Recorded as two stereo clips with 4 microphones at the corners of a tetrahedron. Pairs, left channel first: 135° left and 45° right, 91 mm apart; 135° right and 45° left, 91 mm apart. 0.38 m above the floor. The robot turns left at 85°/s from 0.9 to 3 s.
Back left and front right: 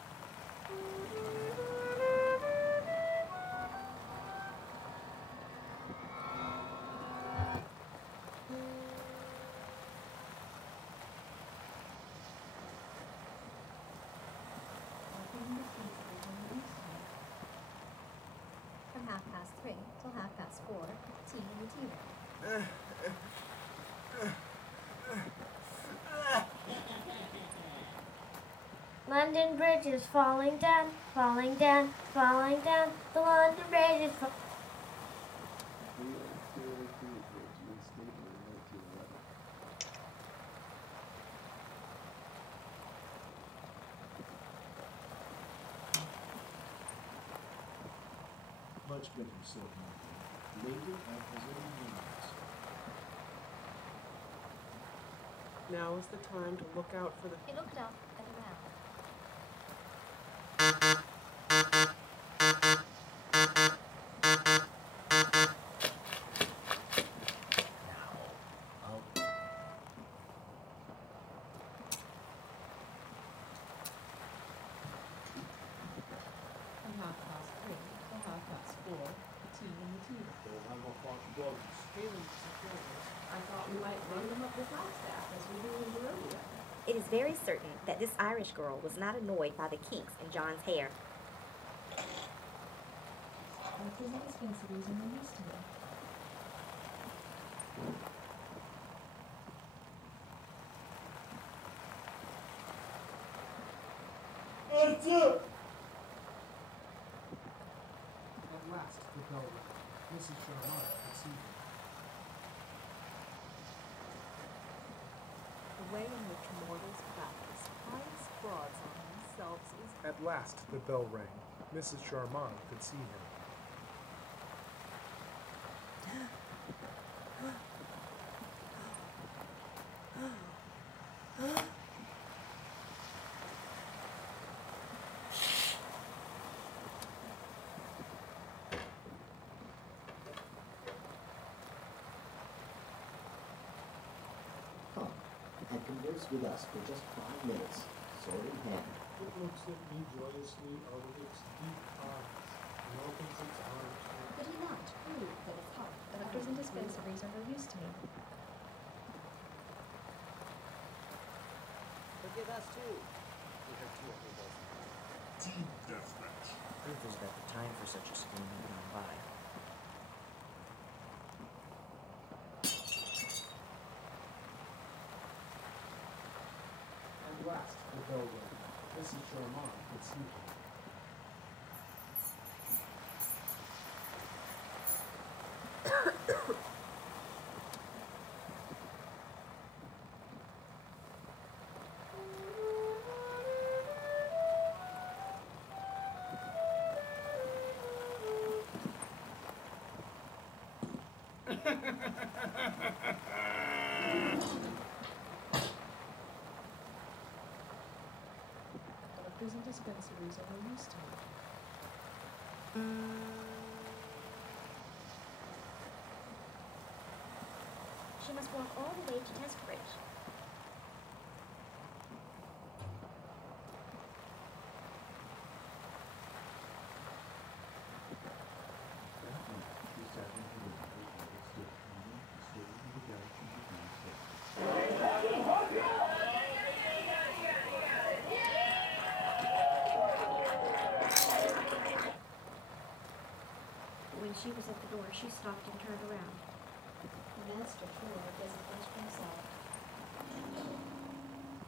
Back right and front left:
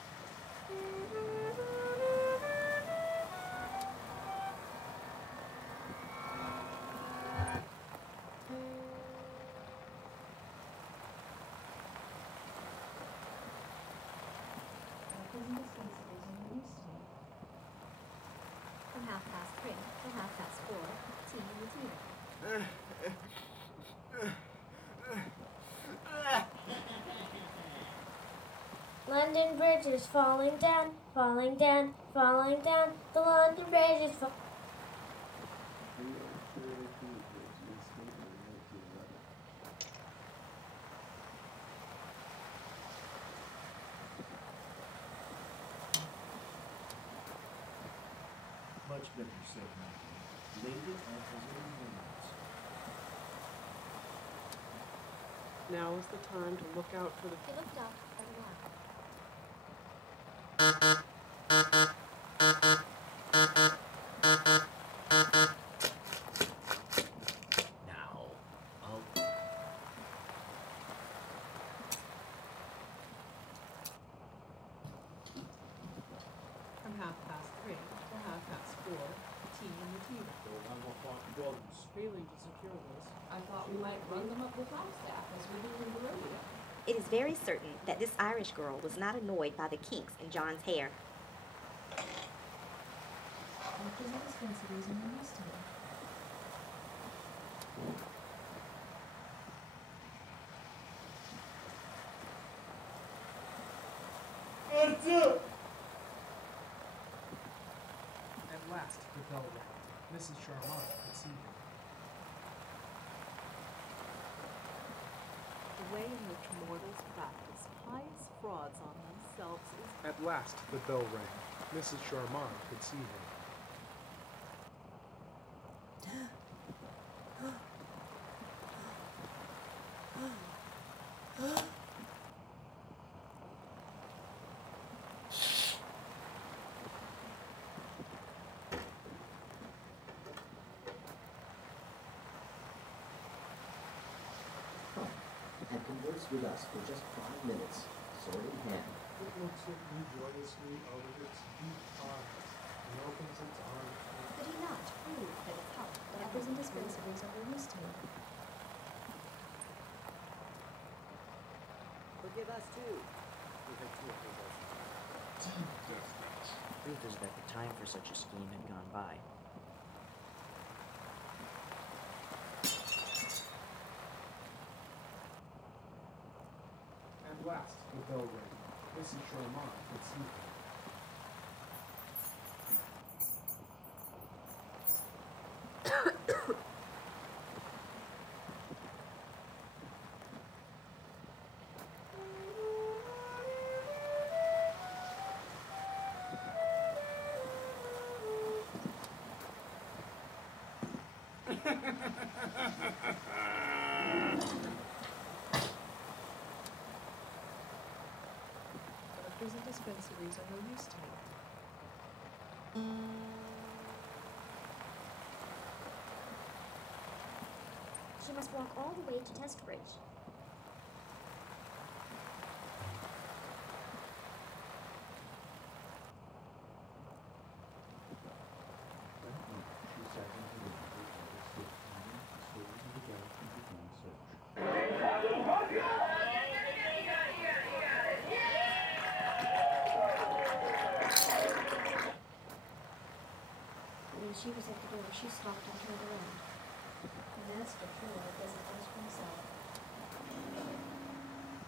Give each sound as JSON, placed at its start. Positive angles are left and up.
{"t": 0.7, "sound": "a flute", "azimuth_deg": 145, "distance_m": 1.0}
{"t": 3.5, "sound": "a chime", "azimuth_deg": -15, "distance_m": 6.0}
{"t": 8.5, "sound": "a guitar", "azimuth_deg": -15, "distance_m": 5.0}
{"t": 15.1, "sound": "a woman speaking", "azimuth_deg": -35, "distance_m": 3.0}
{"t": 18.9, "sound": "a woman speaking", "azimuth_deg": 95, "distance_m": 1.4}
{"t": 22.4, "sound": "crying", "azimuth_deg": 165, "distance_m": 1.1}
{"t": 26.5, "sound": "laughter", "azimuth_deg": -25, "distance_m": 6.0}
{"t": 29.1, "sound": "singing", "azimuth_deg": -120, "distance_m": 1.5}
{"t": 36.0, "sound": "a man speaking", "azimuth_deg": 100, "distance_m": 4.0}
{"t": 39.8, "sound": "a dropped coin", "azimuth_deg": 40, "distance_m": 4.5}
{"t": 45.9, "sound": "a snare drum", "azimuth_deg": 10, "distance_m": 0.9}
{"t": 48.8, "sound": "a man speaking", "azimuth_deg": 110, "distance_m": 3.5}
{"t": 55.7, "sound": "a woman speaking", "azimuth_deg": 105, "distance_m": 1.4}
{"t": 57.5, "sound": "a woman speaking", "azimuth_deg": 60, "distance_m": 1.2}
{"t": 60.6, "sound": "an alarm", "azimuth_deg": -135, "distance_m": 2.0}
{"t": 65.8, "sound": "crumpling", "azimuth_deg": 70, "distance_m": 1.1}
{"t": 67.8, "sound": "a man speaking", "azimuth_deg": -30, "distance_m": 1.6}
{"t": 69.2, "sound": "a guitar", "azimuth_deg": 40, "distance_m": 2.5}
{"t": 71.9, "sound": "scissors", "azimuth_deg": 95, "distance_m": 3.0}
{"t": 74.8, "sound": "footsteps", "azimuth_deg": 15, "distance_m": 5.5}
{"t": 76.8, "sound": "a woman speaking", "azimuth_deg": -55, "distance_m": 1.7}
{"t": 80.4, "sound": "a man speaking", "azimuth_deg": -15, "distance_m": 6.0}
{"t": 82.0, "sound": "a woman speaking", "azimuth_deg": 55, "distance_m": 0.9}
{"t": 83.3, "sound": "a woman speaking", "azimuth_deg": 10, "distance_m": 5.0}
{"t": 86.9, "sound": "a woman speaking", "azimuth_deg": -65, "distance_m": 0.9}
{"t": 91.9, "sound": "a squeak", "azimuth_deg": -40, "distance_m": 10.0}
{"t": 93.8, "sound": "a woman speaking", "azimuth_deg": -40, "distance_m": 3.5}
{"t": 97.8, "sound": "a thud", "azimuth_deg": 40, "distance_m": 3.5}
{"t": 104.7, "sound": "a scream", "azimuth_deg": -20, "distance_m": 8.0}
{"t": 108.5, "sound": "a man speaking", "azimuth_deg": -45, "distance_m": 2.5}
{"t": 110.6, "sound": "a phone ringing", "azimuth_deg": -15, "distance_m": 9.0}
{"t": 115.8, "sound": "a woman speaking", "azimuth_deg": -10, "distance_m": 0.9}
{"t": 120.0, "sound": "a man speaking", "azimuth_deg": -70, "distance_m": 0.9}
{"t": 126.0, "sound": "a gasp", "azimuth_deg": 90, "distance_m": 4.5}
{"t": 131.4, "sound": "tearing paper", "azimuth_deg": -150, "distance_m": 0.8}
{"t": 135.3, "sound": "a hiss", "azimuth_deg": 10, "distance_m": 2.5}
{"t": 138.7, "sound": "a sliding door", "azimuth_deg": 60, "distance_m": 0.9}
{"t": 144.9, "sound": "a man speaking", "azimuth_deg": -5, "distance_m": 6.5}
{"t": 149.2, "sound": "a man speaking", "azimuth_deg": -10, "distance_m": 8.5}
{"t": 154.4, "sound": "a woman speaking", "azimuth_deg": -40, "distance_m": 3.5}
{"t": 156.1, "sound": "a woman speaking", "azimuth_deg": -155, "distance_m": 1.4}
{"t": 162.2, "sound": "a man speaking", "azimuth_deg": 60, "distance_m": 0.8}
{"t": 165.4, "sound": "a man speaking", "azimuth_deg": 70, "distance_m": 4.0}
{"t": 166.8, "sound": "a man speaking", "azimuth_deg": -80, "distance_m": 0.9}
{"t": 172.6, "sound": "dishes clattering", "azimuth_deg": 95, "distance_m": 3.5}
{"t": 177.2, "sound": "a man speaking", "azimuth_deg": -30, "distance_m": 9.5}
{"t": 181.7, "sound": "a bell", "azimuth_deg": -25, "distance_m": 7.0}
{"t": 185.8, "sound": "a cough", "azimuth_deg": -45, "distance_m": 0.8}
{"t": 192.1, "sound": "a flute", "azimuth_deg": -5, "distance_m": 5.0}
{"t": 198.8, "sound": "footsteps", "azimuth_deg": -175, "distance_m": 0.8}
{"t": 201.5, "sound": "laughter", "azimuth_deg": 75, "distance_m": 1.4}
{"t": 204.0, "sound": "a drawer", "azimuth_deg": -45, "distance_m": 8.0}
{"t": 209.2, "sound": "a woman speaking", "azimuth_deg": -50, "distance_m": 1.3}
{"t": 212.8, "sound": "a guitar", "azimuth_deg": 65, "distance_m": 0.8}
{"t": 218.2, "sound": "a woman speaking", "azimuth_deg": -160, "distance_m": 1.4}
{"t": 222.8, "sound": "a thud", "azimuth_deg": -10, "distance_m": 9.5}
{"t": 229.2, "sound": "a man speaking", "azimuth_deg": 85, "distance_m": 2.5}
{"t": 234.6, "sound": "a shout", "azimuth_deg": -15, "distance_m": 6.0}
{"t": 241.1, "sound": "chewing", "azimuth_deg": 10, "distance_m": 1.9}
{"t": 244.1, "sound": "a woman speaking", "azimuth_deg": 25, "distance_m": 3.5}
{"t": 247.4, "sound": "a woman speaking", "azimuth_deg": -15, "distance_m": 8.5}
{"t": 250.2, "sound": "a sliding door", "azimuth_deg": -55, "distance_m": 3.5}